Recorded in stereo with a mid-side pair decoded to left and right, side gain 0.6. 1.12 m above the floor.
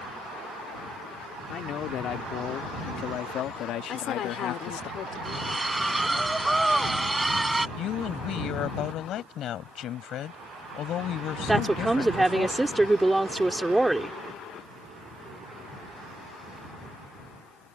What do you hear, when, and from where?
1.5 s a man speaking: 50° left; by 4.9 s 70° left
3.9 s a woman speaking: 50° left
5.2 s a splash: 10° right
7.8 s a woman speaking: 55° left
11.5 s a woman speaking: 10° right